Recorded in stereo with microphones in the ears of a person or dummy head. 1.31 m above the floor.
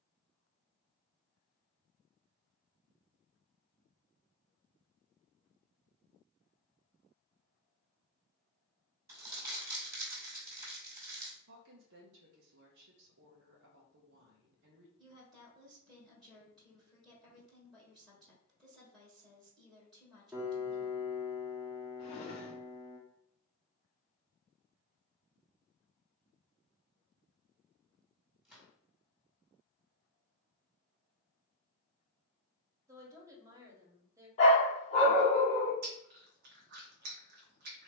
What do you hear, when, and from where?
9.1 s crumpling: 15° right (ahead or behind), 1.8 m
11.5 s a woman speaking: 80° right, 0.9 m
15.0 s a woman speaking: centre (ahead or behind), 1.5 m
20.3 s a piano: 10° right (ahead or behind), 1.0 m
22.0 s a drawer: 30° left (ahead or behind), 0.7 m
28.4 s a gunshot: 5° right (ahead or behind), 1.8 m
32.9 s a woman speaking: 20° right (ahead or behind), 1.6 m
34.4 s a dog barking: 45° left (ahead or behind), 1.2 m
35.8 s chewing: 55° right (ahead or behind), 1.0 m